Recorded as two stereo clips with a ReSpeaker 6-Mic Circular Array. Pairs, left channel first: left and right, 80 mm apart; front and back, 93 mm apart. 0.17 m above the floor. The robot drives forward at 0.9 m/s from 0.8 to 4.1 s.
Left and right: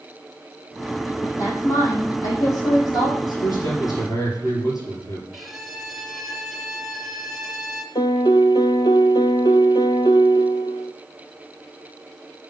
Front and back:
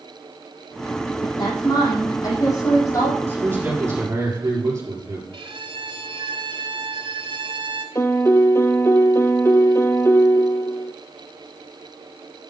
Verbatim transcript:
That's mine. I feel so exalted. First step is to hire three woodsmen too.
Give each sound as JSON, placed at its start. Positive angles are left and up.
{"t": 1.2, "sound": "a woman speaking", "azimuth_deg": 45, "distance_m": 7.0}
{"t": 3.2, "sound": "a man speaking", "azimuth_deg": 115, "distance_m": 4.0}
{"t": 5.3, "sound": "a violin", "azimuth_deg": 180, "distance_m": 1.7}
{"t": 8.0, "sound": "a piano", "azimuth_deg": 60, "distance_m": 0.6}